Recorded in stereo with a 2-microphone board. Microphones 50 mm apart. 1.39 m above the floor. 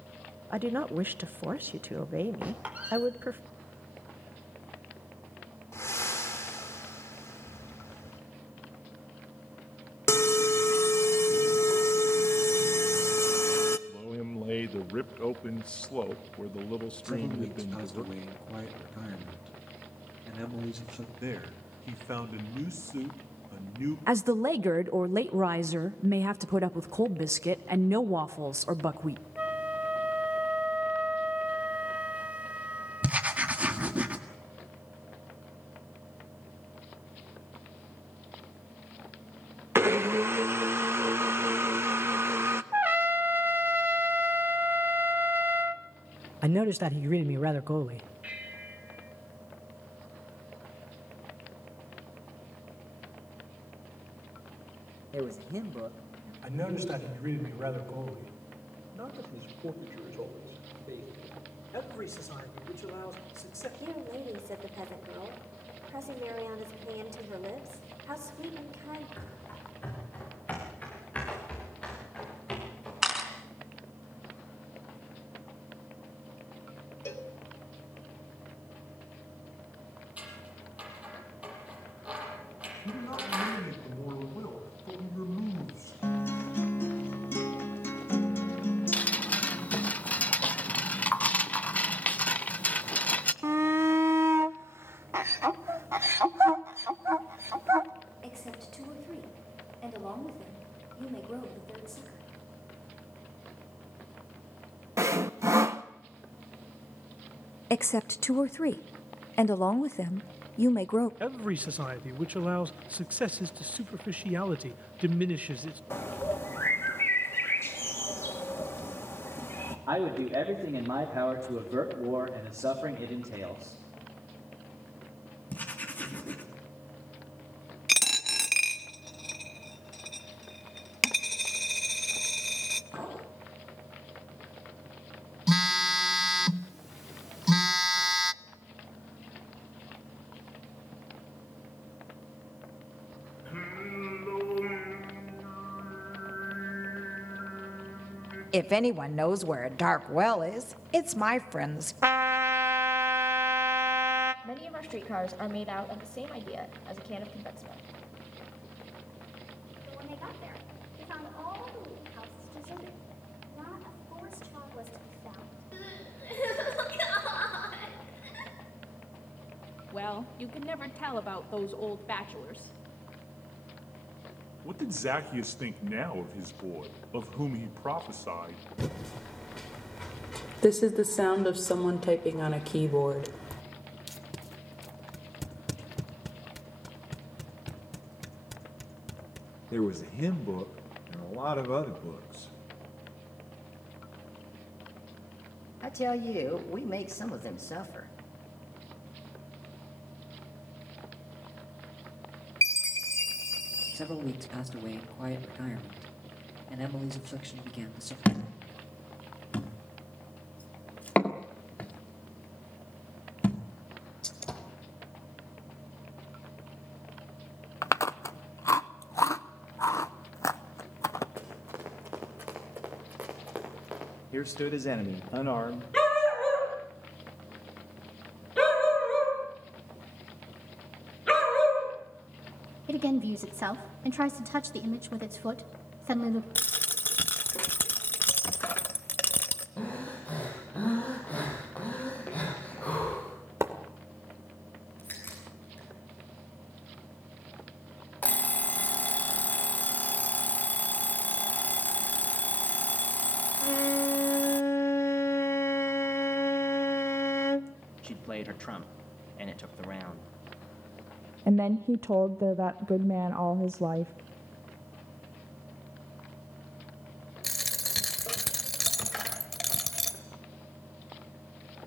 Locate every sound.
0.5 s a woman speaking: 45° right (ahead or behind), 1.1 m
2.4 s a squeak: 30° right (ahead or behind), 4 m
5.7 s breathing: 70° left (ahead or behind), 4.5 m
10.1 s an alarm: 60° left (ahead or behind), 1.0 m
13.9 s a man speaking: 20° left (ahead or behind), 1.2 m
17.0 s a man speaking: 15° right (ahead or behind), 3 m
21.2 s a man speaking: 65° right (ahead or behind), 2.5 m
24.1 s a woman speaking: 65° right (ahead or behind), 1.0 m
29.4 s a flute: 20° right (ahead or behind), 0.8 m
33.0 s writing: 30° right (ahead or behind), 1.9 m
39.8 s a blender: 55° right (ahead or behind), 1.0 m
42.7 s a trumpet: 40° right (ahead or behind), 1.2 m
46.4 s a man speaking: 55° right (ahead or behind), 0.7 m
48.2 s a bell: 25° right (ahead or behind), 3 m
55.1 s a man speaking: 80° right, 1.6 m
56.4 s a man speaking: 80° right, 6 m
58.9 s a man speaking: 85° right, 5.5 m
61.7 s a man speaking: 80° left, 4.5 m
63.8 s a woman speaking: 70° right (ahead or behind), 4.5 m
69.2 s running footsteps: 45° left (ahead or behind), 9.5 m; by 72.9 s 10° left (ahead or behind), 10.5 m
73.0 s a camera shutter: 5° right (ahead or behind), 4 m
77.0 s a cowbell: 60° left (ahead or behind), 2 m
80.2 s scissors: 25° right (ahead or behind), 7.5 m
82.8 s a man speaking: 85° left, 9.5 m
86.0 s a guitar: 50° left (ahead or behind), 1.2 m
88.9 s dripping: 30° left (ahead or behind), 0.6 m
93.4 s a shout: 55° right (ahead or behind), 1.0 m
98.2 s a woman speaking: 5° left (ahead or behind), 4.5 m
105.0 s sawing: 70° right (ahead or behind), 1.0 m
107.7 s a woman speaking: 55° left (ahead or behind), 0.7 m
111.2 s a man speaking: 30° right (ahead or behind), 0.8 m
115.9 s a bird: 55° left (ahead or behind), 2.5 m
119.9 s a man speaking: 75° right (ahead or behind), 3 m
125.5 s writing: 35° left (ahead or behind), 3 m
127.9 s a dropped coin: centre (ahead or behind), 0.7 m
132.9 s a clink: 40° right (ahead or behind), 9.5 m
135.5 s a phone buzzing: 10° right (ahead or behind), 0.6 m
143.4 s singing: 25° left (ahead or behind), 6 m
148.5 s a woman speaking: 5° right (ahead or behind), 1.3 m
152.0 s a trumpet: 55° right (ahead or behind), 0.9 m
154.4 s a woman speaking: 15° left (ahead or behind), 2.5 m
159.9 s a woman speaking: 45° right (ahead or behind), 7 m
165.7 s crying: 40° left (ahead or behind), 6.5 m
169.9 s a woman speaking: 35° left (ahead or behind), 2 m
174.6 s a man speaking: 55° right (ahead or behind), 1.9 m
178.8 s typing on a keyboard: 5° left (ahead or behind), 1.5 m
184.1 s tape being pulled: centre (ahead or behind), 1.8 m
189.7 s a man speaking: 55° left (ahead or behind), 1.2 m
195.8 s a woman speaking: 65° left (ahead or behind), 3 m
202.6 s a chime: 80° left, 6 m
203.9 s a man speaking: 5° right (ahead or behind), 3 m
208.2 s a thud: 30° left (ahead or behind), 1.7 m
214.2 s a gunshot: 20° left (ahead or behind), 1.4 m
217.8 s chewing: 75° left (ahead or behind), 0.6 m
221.4 s running footsteps: 60° right (ahead or behind), 5.5 m; by 224.1 s 25° right (ahead or behind), 6 m
224.3 s a man speaking: 85° left, 2 m
225.9 s a dog barking: 15° left (ahead or behind), 9.5 m
232.9 s a woman speaking: 55° right (ahead or behind), 2 m
236.6 s a dropped coin: 45° left (ahead or behind), 0.8 m
239.8 s breathing: 30° left (ahead or behind), 8.5 m
243.6 s a splash: 65° right (ahead or behind), 1.9 m
245.0 s a crack: 45° left (ahead or behind), 9.5 m
248.2 s an alarm clock: 35° left (ahead or behind), 0.8 m
253.6 s a violin: 60° left (ahead or behind), 0.6 m
258.0 s a man speaking: 20° left (ahead or behind), 2 m
261.5 s a woman speaking: 55° right (ahead or behind), 0.6 m
267.4 s a dropped coin: 5° left (ahead or behind), 1.8 m